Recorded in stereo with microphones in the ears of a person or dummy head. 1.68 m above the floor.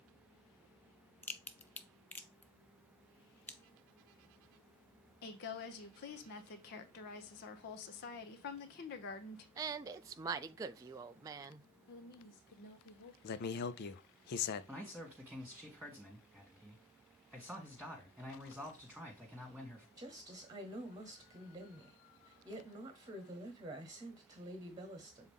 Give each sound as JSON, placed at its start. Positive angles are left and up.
{"t": 1.2, "sound": "a crack", "side_deg": 10, "distance_m": 0.6}
{"t": 5.2, "sound": "a woman speaking", "side_deg": 55, "distance_m": 1.1}
{"t": 9.6, "sound": "a woman speaking", "side_deg": -20, "distance_m": 0.5}
{"t": 11.9, "sound": "a woman speaking", "side_deg": 70, "distance_m": 1.8}
{"t": 13.2, "sound": "a man speaking", "side_deg": 55, "distance_m": 0.7}
{"t": 14.7, "sound": "a man speaking", "side_deg": -5, "distance_m": 1.7}
{"t": 20.0, "sound": "a woman speaking", "side_deg": -25, "distance_m": 1.1}